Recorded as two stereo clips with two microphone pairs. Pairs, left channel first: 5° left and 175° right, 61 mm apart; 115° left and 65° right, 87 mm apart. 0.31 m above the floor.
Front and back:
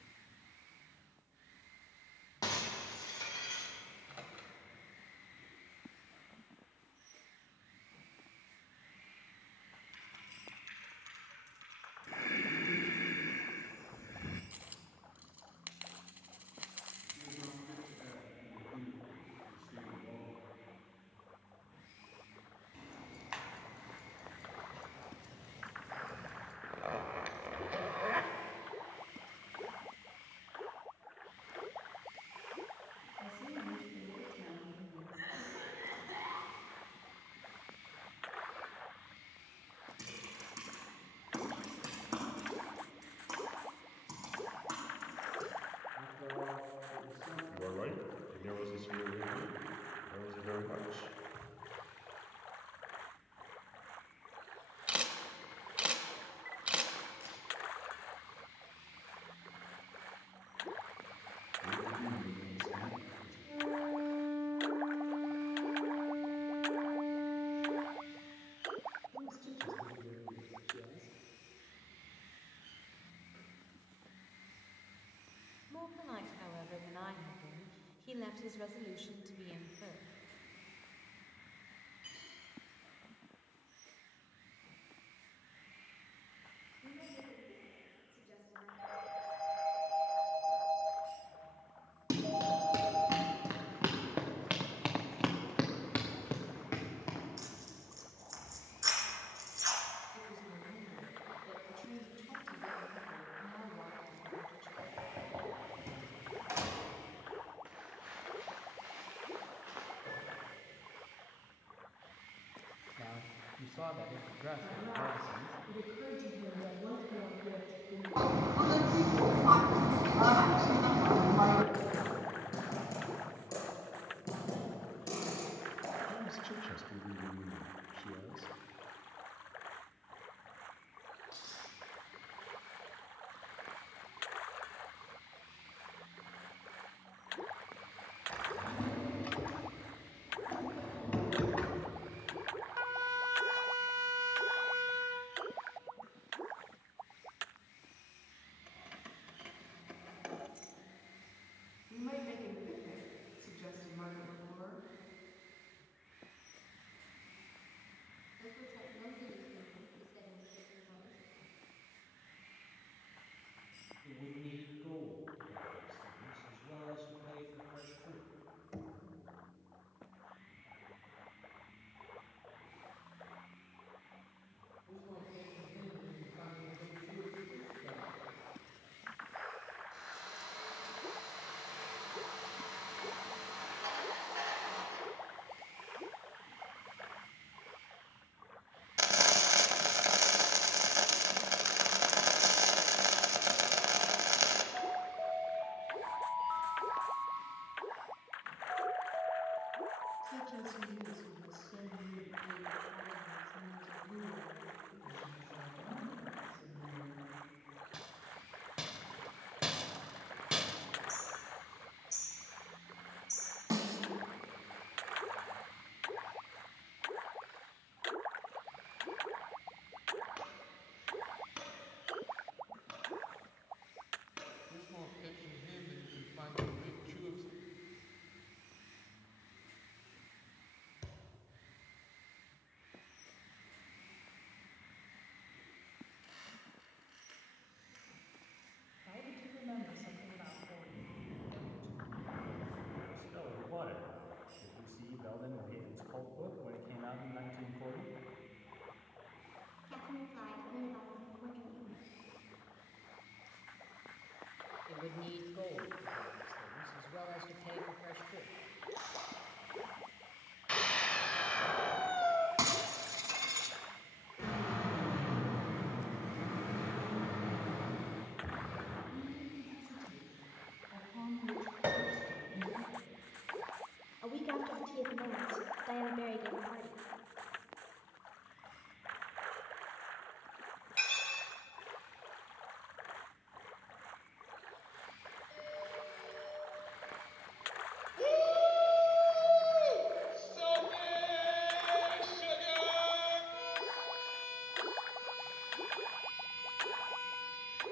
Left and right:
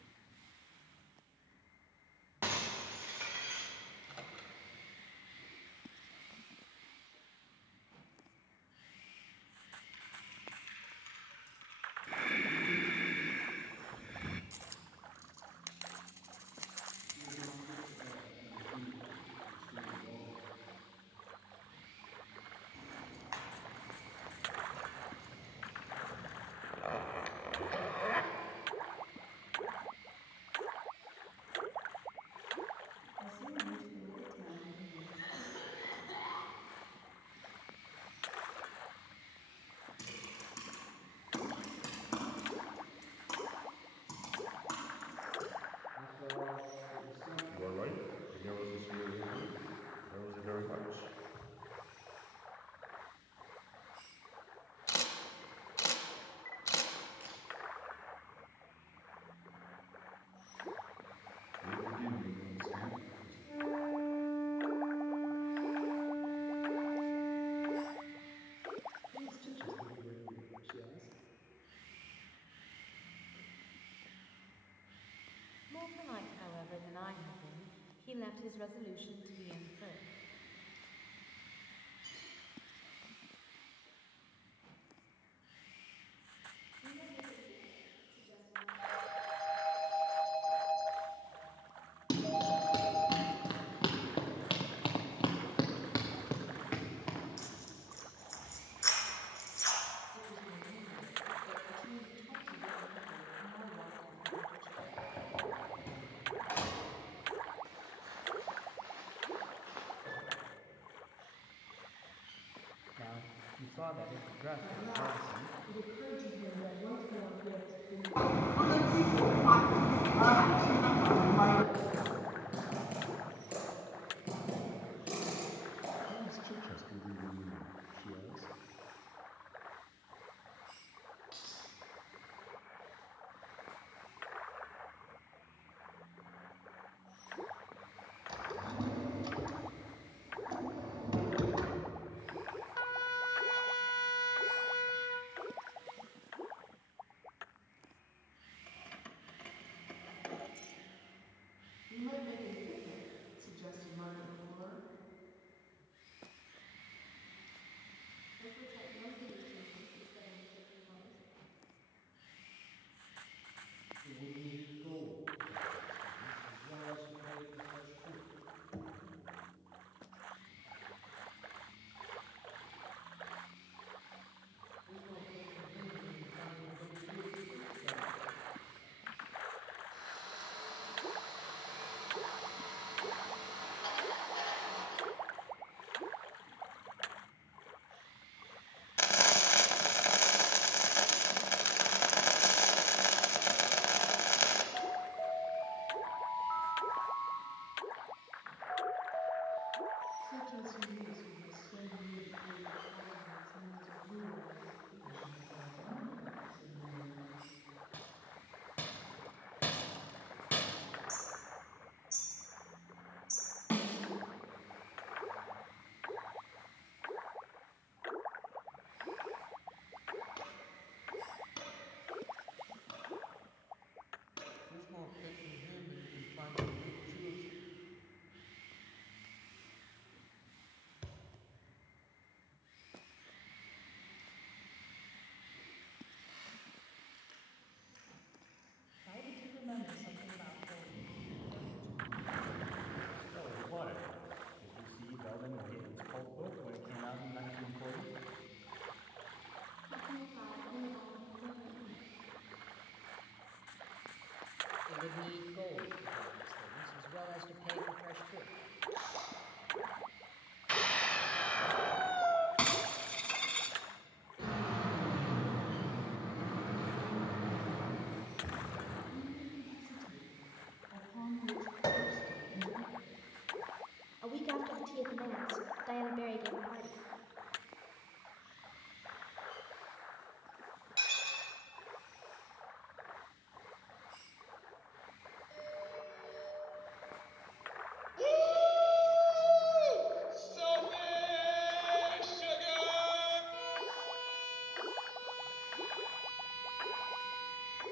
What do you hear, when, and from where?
2.4 s breaking glass: straight ahead, 3 m
3.9 s a microwave: 135° right, 1.4 m
9.9 s typing on a keyboard: 175° left, 4 m
12.1 s breathing: 35° left, 0.7 m
14.5 s a dropped coin: 120° right, 0.7 m
17.1 s a man speaking: 95° right, 4.5 m
22.7 s ticking: 110° right, 1.8 m
26.6 s a zipper: 170° left, 0.9 m
33.2 s a woman speaking: 105° right, 2.5 m
35.1 s a cough: 150° left, 2 m
40.0 s typing on a keyboard: 165° left, 3.5 m
46.0 s a man speaking: 120° right, 3.5 m
47.5 s a man speaking: 70° right, 1.6 m
51.3 s a thud: 5° right, 7 m
54.9 s a camera shutter: 125° left, 1.0 m
57.2 s a camera shutter: 130° right, 3 m
61.6 s a man speaking: straight ahead, 2 m
63.5 s a flute: 155° left, 1.7 m
69.1 s a man speaking: 170° right, 3.5 m
75.7 s a woman speaking: 110° left, 0.9 m
82.0 s dishes clattering: 110° right, 4.5 m
86.8 s a woman speaking: 60° right, 4 m
88.8 s a phone ringing: 160° right, 4 m
92.1 s running footsteps: 155° left, 4 m; by 97.3 s 30° left, 3 m
97.4 s tearing paper: 170° left, 2.5 m
100.1 s a woman speaking: 75° right, 2.5 m
104.8 s knocking: 170° left, 1.8 m
107.7 s footsteps: 110° right, 1.5 m; by 109.9 s 130° right, 2.5 m
110.0 s a piano: 5° left, 6 m
113.0 s a man speaking: 115° right, 1.0 m
114.6 s a woman speaking: 150° left, 5 m
118.2 s a bird: 175° left, 0.6 m
121.7 s typing on a keyboard: 5° left, 6 m
126.1 s a man speaking: 105° left, 1.0 m
131.3 s a dropped coin: 20° left, 6 m
138.3 s a drawer: 60° right, 1.4 m
142.8 s a trumpet: 155° left, 0.8 m
148.7 s keys jangling: 160° left, 0.5 m
151.9 s a woman speaking: 65° right, 3 m
158.4 s a woman speaking: 20° right, 3 m
164.0 s a man speaking: 80° right, 1.7 m
168.7 s knocking: 95° left, 1.3 m
174.9 s a man speaking: 40° right, 6.5 m
179.9 s sawing: 100° right, 3.5 m
183.8 s dishes clattering: 145° left, 2.5 m
189.0 s frying: 170° left, 0.7 m
194.7 s an alarm: 135° left, 0.8 m
200.2 s a woman speaking: 95° left, 2.5 m
204.9 s a woman speaking: 35° right, 6.5 m
207.9 s a rattle: 130° left, 0.8 m
211.1 s hammering: 5° right, 6.5 m
213.7 s a snare drum: straight behind, 1.1 m
220.4 s a clunk: 115° left, 2.5 m
224.7 s a man speaking: 95° right, 1.4 m
226.6 s a door slam: 30° left, 0.7 m
231.0 s a thud: 10° left, 1.3 m
236.2 s a squeak: 100° right, 4 m
239.1 s a woman speaking: 160° left, 1.8 m
240.9 s snoring: 35° right, 2.0 m
243.1 s a man speaking: 175° left, 1.7 m
249.9 s a woman speaking: 95° right, 3 m
254.9 s a man speaking: 15° right, 0.9 m
258.9 s a pop: straight ahead, 5.5 m
260.7 s a scream: 55° left, 1.0 m
262.6 s breaking glass: 170° right, 0.9 m
264.4 s a drill: 40° right, 6.5 m
269.1 s a woman speaking: 110° left, 2.5 m
271.8 s a piano: 135° left, 1.2 m
274.2 s a woman speaking: 35° left, 0.9 m
281.0 s dishes clattering: 65° right, 1.7 m
285.5 s a doorbell: 160° left, 2.5 m
288.2 s a shout: 25° left, 1.4 m
293.5 s a violin: 40° left, 4.5 m